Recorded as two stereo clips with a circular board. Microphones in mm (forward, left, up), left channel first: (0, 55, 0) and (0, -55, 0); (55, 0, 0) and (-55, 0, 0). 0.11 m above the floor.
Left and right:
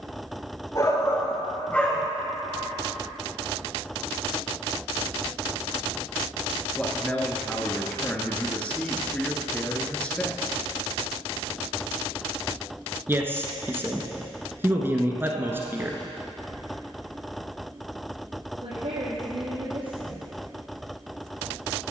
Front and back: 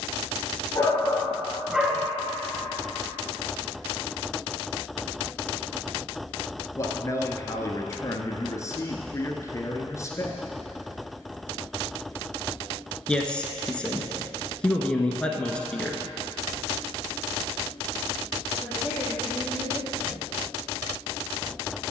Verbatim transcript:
What melancholy return have you received for your care and respect? Yes, he said. He will be in the utmost fear.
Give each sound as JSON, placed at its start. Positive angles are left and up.
{"t": 0.8, "sound": "a shout", "azimuth_deg": 55, "distance_m": 2.0}
{"t": 6.8, "sound": "a man speaking", "azimuth_deg": 20, "distance_m": 1.3}
{"t": 13.1, "sound": "a man speaking", "azimuth_deg": -65, "distance_m": 1.2}
{"t": 18.6, "sound": "a woman speaking", "azimuth_deg": -100, "distance_m": 3.5}